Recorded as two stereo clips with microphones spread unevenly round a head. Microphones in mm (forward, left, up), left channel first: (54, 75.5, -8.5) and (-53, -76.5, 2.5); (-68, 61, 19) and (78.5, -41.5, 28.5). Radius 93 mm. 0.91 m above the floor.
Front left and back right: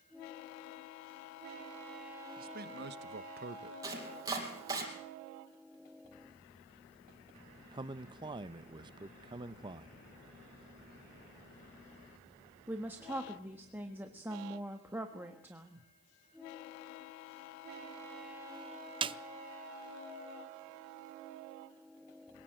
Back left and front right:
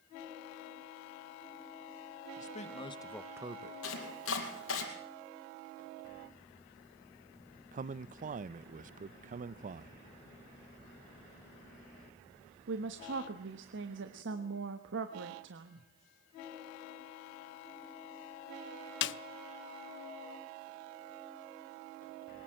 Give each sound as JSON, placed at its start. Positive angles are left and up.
{"t": 2.4, "sound": "a man speaking", "azimuth_deg": -170, "distance_m": 1.7}
{"t": 3.8, "sound": "chopping", "azimuth_deg": 165, "distance_m": 4.0}
{"t": 7.7, "sound": "a man speaking", "azimuth_deg": -65, "distance_m": 0.5}
{"t": 12.7, "sound": "a woman speaking", "azimuth_deg": -45, "distance_m": 1.4}
{"t": 19.0, "sound": "a snare drum", "azimuth_deg": 175, "distance_m": 0.6}